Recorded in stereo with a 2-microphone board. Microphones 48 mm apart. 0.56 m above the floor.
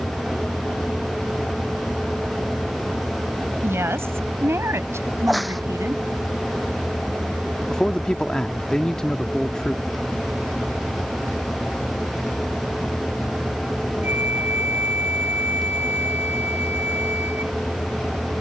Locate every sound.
3.6 s a woman speaking: 60° right (ahead or behind); by 6.0 s 70° right (ahead or behind)
5.1 s a crack: centre (ahead or behind)
7.7 s a man speaking: 15° left (ahead or behind)
14.0 s a flute: 45° right (ahead or behind)